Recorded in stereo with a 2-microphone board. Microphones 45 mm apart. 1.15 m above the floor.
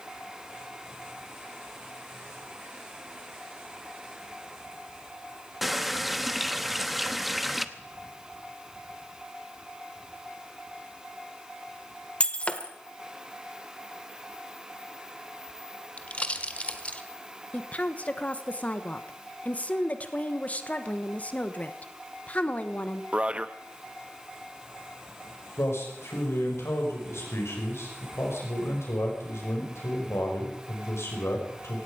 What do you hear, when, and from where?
5.6 s a running tap: 5° right (ahead or behind), 0.8 m
12.2 s breaking glass: 25° left (ahead or behind), 1.2 m
16.0 s a pop: 30° left (ahead or behind), 1.3 m
17.5 s a woman speaking: 30° left (ahead or behind), 1.1 m
23.1 s a man speaking: 25° right (ahead or behind), 1.1 m
25.6 s a man speaking: 75° left (ahead or behind), 5.5 m